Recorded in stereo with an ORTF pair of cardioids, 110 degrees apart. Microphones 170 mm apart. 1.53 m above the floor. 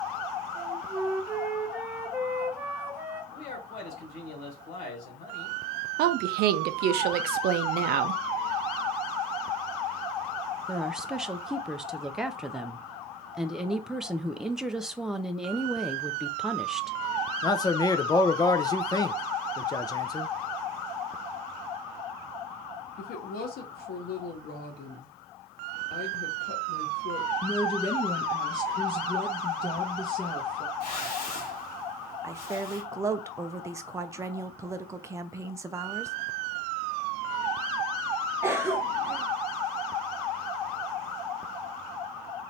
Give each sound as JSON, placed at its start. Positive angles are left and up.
{"t": 0.6, "sound": "a flute", "azimuth_deg": -10, "distance_m": 1.1}
{"t": 3.3, "sound": "a man speaking", "azimuth_deg": 65, "distance_m": 1.9}
{"t": 6.0, "sound": "a woman speaking", "azimuth_deg": -70, "distance_m": 0.5}
{"t": 10.7, "sound": "a woman speaking", "azimuth_deg": -5, "distance_m": 0.5}
{"t": 17.4, "sound": "a man speaking", "azimuth_deg": 20, "distance_m": 0.6}
{"t": 23.0, "sound": "a woman speaking", "azimuth_deg": 60, "distance_m": 1.2}
{"t": 27.4, "sound": "a woman speaking", "azimuth_deg": 25, "distance_m": 0.9}
{"t": 30.8, "sound": "a whoosh", "azimuth_deg": 65, "distance_m": 1.5}
{"t": 32.2, "sound": "a woman speaking", "azimuth_deg": -15, "distance_m": 0.6}
{"t": 38.4, "sound": "a cough", "azimuth_deg": -15, "distance_m": 0.7}